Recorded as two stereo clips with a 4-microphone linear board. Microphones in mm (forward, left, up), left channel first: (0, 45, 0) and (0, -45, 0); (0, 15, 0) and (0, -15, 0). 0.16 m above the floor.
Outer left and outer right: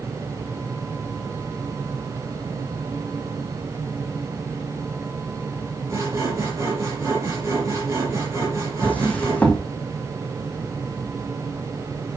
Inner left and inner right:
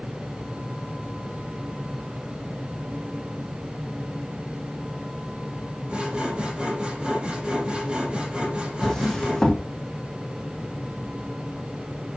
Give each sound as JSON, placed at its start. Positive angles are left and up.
{"t": 5.9, "sound": "sawing", "side_deg": -30, "distance_m": 4.5}
{"t": 8.8, "sound": "a drawer", "side_deg": 15, "distance_m": 2.0}